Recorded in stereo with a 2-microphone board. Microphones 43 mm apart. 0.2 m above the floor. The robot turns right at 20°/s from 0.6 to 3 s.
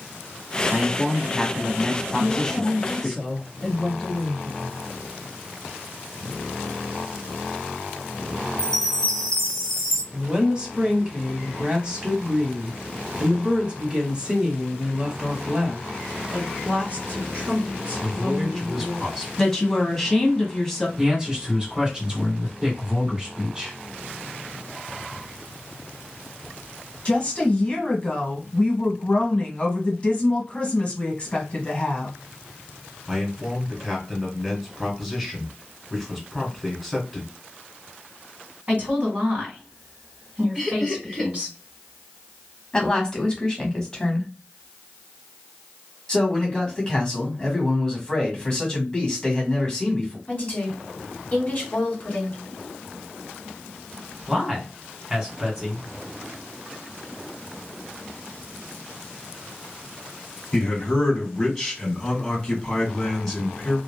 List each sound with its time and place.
0.7 s a man speaking: 5° right, 1.1 m; by 3.2 s 40° left, 1.1 m
2.2 s a woman speaking: 10° right (ahead or behind), 1.1 m; by 4.8 s centre (ahead or behind), 1.1 m
8.6 s a chime: 10° left (ahead or behind), 0.9 m
10.1 s a woman speaking: 25° right (ahead or behind), 1.0 m
16.3 s a woman speaking: 40° right (ahead or behind), 2 m
18.0 s a man speaking: 10° right (ahead or behind), 2.0 m
19.4 s a woman speaking: 10° left (ahead or behind), 1.0 m
21.0 s a man speaking: 20° right (ahead or behind), 2 m
27.1 s a woman speaking: 30° left (ahead or behind), 1.4 m
33.1 s a man speaking: centre (ahead or behind), 1.7 m
38.7 s a woman speaking: 35° right (ahead or behind), 2 m
40.5 s laughter: centre (ahead or behind), 2.0 m
42.7 s a woman speaking: 20° left (ahead or behind), 1.0 m
46.1 s a man speaking: 20° left (ahead or behind), 1.4 m
50.3 s a woman speaking: 25° left (ahead or behind), 1.7 m
54.3 s a man speaking: 20° right (ahead or behind), 2.0 m
60.5 s a man speaking: 10° left (ahead or behind), 1.6 m